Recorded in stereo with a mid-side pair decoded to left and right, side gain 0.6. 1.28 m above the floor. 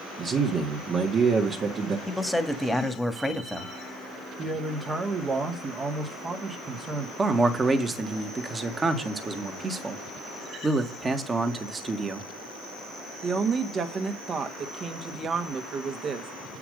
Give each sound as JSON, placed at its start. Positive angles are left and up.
{"t": 0.2, "sound": "a man speaking", "azimuth_deg": -40, "distance_m": 1.9}
{"t": 2.1, "sound": "a man speaking", "azimuth_deg": 0, "distance_m": 2.0}
{"t": 4.4, "sound": "a man speaking", "azimuth_deg": -35, "distance_m": 1.9}
{"t": 7.2, "sound": "a man speaking", "azimuth_deg": -25, "distance_m": 2.0}
{"t": 13.2, "sound": "a woman speaking", "azimuth_deg": -40, "distance_m": 2.0}